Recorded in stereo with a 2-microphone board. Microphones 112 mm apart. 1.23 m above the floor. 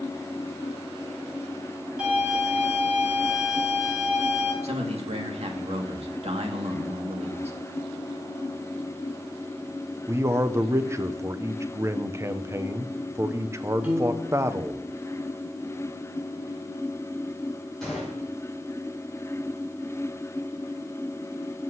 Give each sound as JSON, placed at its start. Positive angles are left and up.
{"t": 2.0, "sound": "a violin", "side_deg": -10, "distance_m": 5.5}
{"t": 4.6, "sound": "a man speaking", "side_deg": -70, "distance_m": 2.0}
{"t": 10.1, "sound": "a man speaking", "side_deg": -25, "distance_m": 0.7}
{"t": 13.8, "sound": "a piano", "side_deg": -15, "distance_m": 2.5}
{"t": 17.8, "sound": "a gunshot", "side_deg": 5, "distance_m": 5.5}